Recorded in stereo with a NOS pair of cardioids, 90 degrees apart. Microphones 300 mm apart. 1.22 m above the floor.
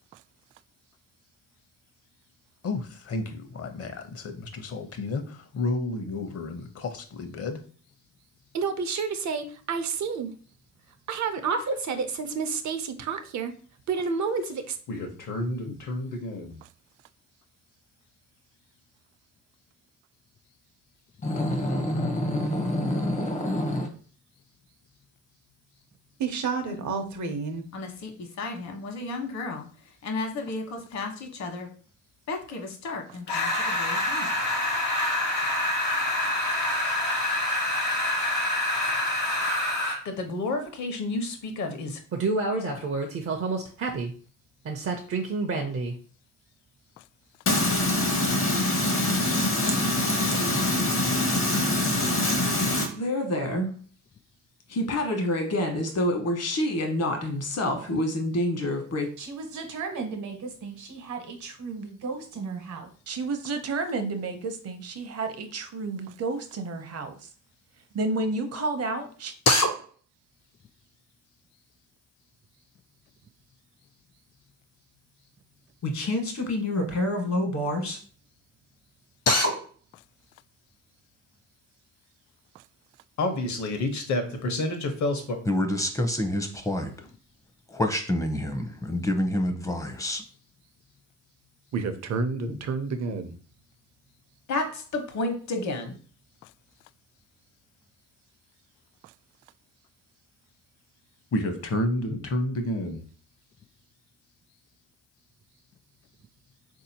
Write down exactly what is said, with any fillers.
"Oh, thank you, my man," said Mister Saltina, rolling over in the costly bed. "And I'll be sure to say, I seen. I haven't often said it since Miss Stacy taught here, but in a moment of ex- We have turned and turned again. He shot at all three. And on the seat beside him was a young girl, and as the vehicles passed each other, Beth gave a start and turned to the very front. That the glorification you speak of is... For two hours afterwards, he felt almost happy and sat drinking brandy. There, there. He patted her again as though it were she and not himself who was in danger of breaking. She was determined to make us think she had a truly ghost in her house. She was determined to make us think she had a truly ghost in her house. Then when you called out, she... We chanced to be near a pair of low bars. Obviously, at each step, the percentage of feldspar... They were discussing his plight, questioning him, and giving him advice. We have turned and turned again. That's the point again. We have turned and turned again.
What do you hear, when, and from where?
2.6 s a man speaking: 50° left, 0.7 m
8.6 s a woman speaking: 65° right, 0.6 m
14.9 s a man speaking: 65° left, 0.9 m
21.2 s breathing: 25° left, 0.6 m
26.2 s a woman speaking: 70° right, 0.7 m
27.7 s a woman speaking: 60° left, 1.1 m
33.3 s breathing: 65° left, 1.0 m
40.0 s a woman speaking: 65° left, 0.9 m
42.1 s a man speaking: 45° right, 0.5 m
47.5 s frying: 45° left, 0.7 m
53.0 s a woman speaking: 55° left, 1.0 m
59.2 s a woman speaking: 70° right, 1.0 m
63.1 s a woman speaking: 50° right, 0.7 m
69.5 s a drill: 55° left, 0.6 m
75.8 s a man speaking: 60° left, 1.2 m
79.3 s a drill: 50° left, 0.8 m
83.2 s a man speaking: 60° left, 0.9 m
85.5 s a man speaking: 10° left, 0.5 m
91.7 s a man speaking: 55° right, 0.6 m
94.5 s a woman speaking: 60° left, 1.0 m
101.3 s a man speaking: 45° left, 0.8 m